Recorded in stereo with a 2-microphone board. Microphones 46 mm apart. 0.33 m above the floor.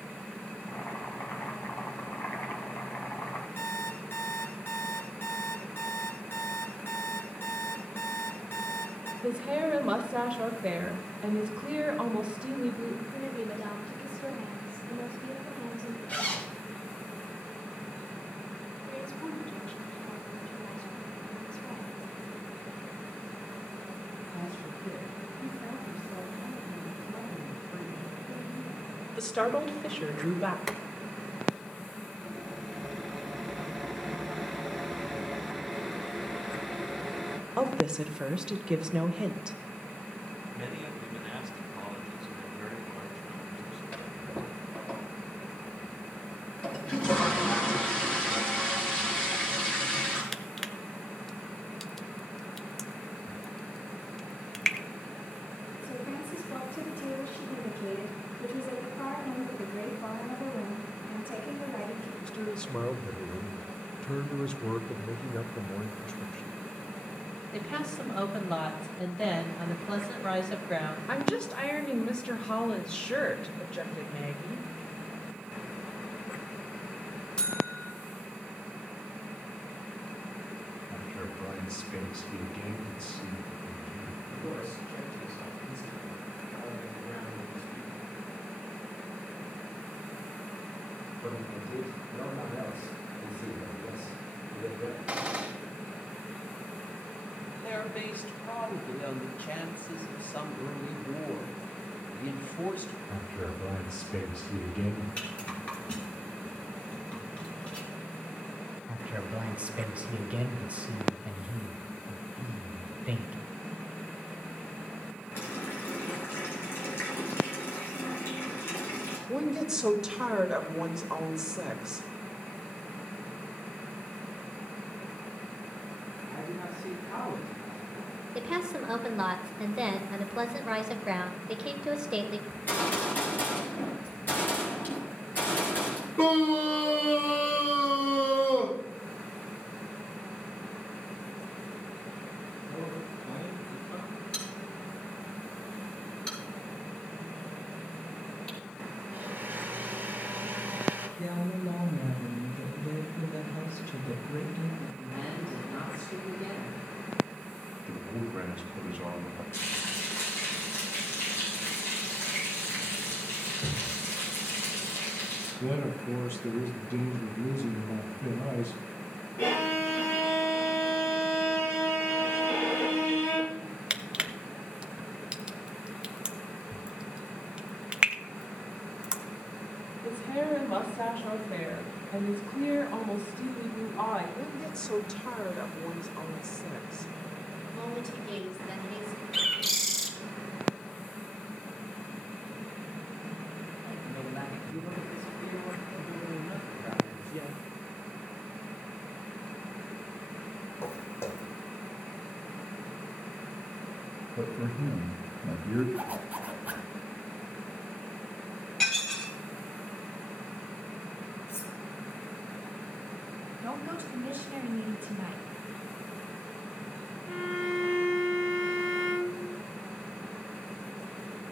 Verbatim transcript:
His hair and mustache are fair, and his clear, almost steely blue. Whenever Madame to kiss her hands, the most beautiful hands in the world. There is one protection for her friends. As for Kit, he found himself wondering, wondering, free. The startled Fisher drew back. Of this at first it gives no hint. Many of the monastic colleges have very large So Francis walked to the table she indicated, which was at the far end of the great volume of a room, and taking the writing case. The student smiled bitterly, turned to his work of making up the morning prescription. They passed some open lots, and then, on a pleasant rise of ground... I'm just ironing Mister Holland's shirt, objected Maggie. After Brian's space, he again could see the Doris checked himself instantly, following the ground with his feet. But indeed, no one else can see him, yes. They are based probably on the chances of some early war. The enforced... After a blind space, he again... After a blind space, he again could see and hear and think. One gets so tired of one's own sex. I do not see how it. They passed some open lots, and then, on a pleasant rise of ground, they came to a stately... Down the long avenue that led from the house to the great inn. Man did not speak again. The old Grant put his arm up. Then, of course, there is the danger of losing my thin eyes. His hair and mustache are fair, and his clear, almost steely blue eye. One gets so tired of one's own sex. Moment he gazed, then hastened. No matter if you look at this clear one, you don't know nothing about it as yet. But for him, my dear... Don't go to the missionary meeting tonight.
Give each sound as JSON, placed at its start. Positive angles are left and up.
{"t": 0.7, "sound": "boiling", "side_deg": 65, "distance_m": 1.7}
{"t": 3.6, "sound": "an alarm clock", "side_deg": 65, "distance_m": 1.6}
{"t": 9.2, "sound": "a woman speaking", "side_deg": -25, "distance_m": 1.1}
{"t": 13.1, "sound": "a woman speaking", "side_deg": 30, "distance_m": 1.8}
{"t": 16.1, "sound": "a zipper", "side_deg": 35, "distance_m": 1.9}
{"t": 18.9, "sound": "a woman speaking", "side_deg": 25, "distance_m": 3.0}
{"t": 24.3, "sound": "a woman speaking", "side_deg": 70, "distance_m": 3.5}
{"t": 29.1, "sound": "a woman speaking", "side_deg": 15, "distance_m": 1.2}
{"t": 30.7, "sound": "boiling", "side_deg": 5, "distance_m": 0.9}
{"t": 37.6, "sound": "a woman speaking", "side_deg": -20, "distance_m": 0.9}
{"t": 40.5, "sound": "a man speaking", "side_deg": -5, "distance_m": 1.9}
{"t": 43.9, "sound": "a toilet flushing", "side_deg": 40, "distance_m": 5.5}
{"t": 50.3, "sound": "crushing", "side_deg": 5, "distance_m": 0.5}
{"t": 55.8, "sound": "a woman speaking", "side_deg": 55, "distance_m": 3.0}
{"t": 62.2, "sound": "a man speaking", "side_deg": 20, "distance_m": 0.9}
{"t": 67.5, "sound": "a woman speaking", "side_deg": 15, "distance_m": 2.0}
{"t": 71.1, "sound": "a woman speaking", "side_deg": 20, "distance_m": 1.1}
{"t": 77.4, "sound": "a buzzer", "side_deg": 20, "distance_m": 1.6}
{"t": 80.9, "sound": "a man speaking", "side_deg": 25, "distance_m": 3.0}
{"t": 84.3, "sound": "a man speaking", "side_deg": 65, "distance_m": 5.0}
{"t": 91.2, "sound": "a man speaking", "side_deg": 65, "distance_m": 4.5}
{"t": 95.1, "sound": "a gunshot", "side_deg": -30, "distance_m": 2.0}
{"t": 97.6, "sound": "a woman speaking", "side_deg": 40, "distance_m": 1.6}
{"t": 103.1, "sound": "a man speaking", "side_deg": 35, "distance_m": 4.5}
{"t": 105.2, "sound": "a rattle", "side_deg": 30, "distance_m": 2.5}
{"t": 108.9, "sound": "a man speaking", "side_deg": -30, "distance_m": 1.6}
{"t": 115.3, "sound": "a running tap", "side_deg": 75, "distance_m": 3.5}
{"t": 119.3, "sound": "a woman speaking", "side_deg": -15, "distance_m": 1.4}
{"t": 126.3, "sound": "a man speaking", "side_deg": 75, "distance_m": 7.0}
{"t": 128.3, "sound": "a woman speaking", "side_deg": -20, "distance_m": 1.1}
{"t": 132.5, "sound": "a gunshot", "side_deg": 50, "distance_m": 4.5}
{"t": 136.2, "sound": "a scream", "side_deg": 60, "distance_m": 4.5}
{"t": 142.7, "sound": "a man speaking", "side_deg": 45, "distance_m": 6.5}
{"t": 144.3, "sound": "a bell", "side_deg": 25, "distance_m": 6.0}
{"t": 149.1, "sound": "a blender", "side_deg": -50, "distance_m": 1.8}
{"t": 151.2, "sound": "a woman speaking", "side_deg": 65, "distance_m": 4.0}
{"t": 154.8, "sound": "a woman speaking", "side_deg": 40, "distance_m": 3.5}
{"t": 157.9, "sound": "a man speaking", "side_deg": -35, "distance_m": 1.9}
{"t": 159.5, "sound": "frying", "side_deg": 80, "distance_m": 5.0}
{"t": 165.6, "sound": "a man speaking", "side_deg": 65, "distance_m": 3.0}
{"t": 169.4, "sound": "a violin", "side_deg": 80, "distance_m": 5.5}
{"t": 173.9, "sound": "crushing", "side_deg": -25, "distance_m": 0.6}
{"t": 180.0, "sound": "a woman speaking", "side_deg": 55, "distance_m": 3.0}
{"t": 184.3, "sound": "a woman speaking", "side_deg": 20, "distance_m": 0.9}
{"t": 187.7, "sound": "a woman speaking", "side_deg": 25, "distance_m": 3.5}
{"t": 189.3, "sound": "a bird", "side_deg": 5, "distance_m": 1.3}
{"t": 193.8, "sound": "a man speaking", "side_deg": 60, "distance_m": 4.5}
{"t": 195.8, "sound": "a man speaking", "side_deg": 60, "distance_m": 4.0}
{"t": 200.8, "sound": "footsteps", "side_deg": 65, "distance_m": 0.7}
{"t": 204.4, "sound": "a man speaking", "side_deg": 25, "distance_m": 1.8}
{"t": 205.9, "sound": "a zipper", "side_deg": -35, "distance_m": 1.5}
{"t": 208.8, "sound": "dishes clattering", "side_deg": 10, "distance_m": 1.9}
{"t": 211.5, "sound": "cutlery clinking", "side_deg": 60, "distance_m": 2.0}
{"t": 213.6, "sound": "a woman speaking", "side_deg": -50, "distance_m": 2.0}
{"t": 217.3, "sound": "a violin", "side_deg": 65, "distance_m": 3.0}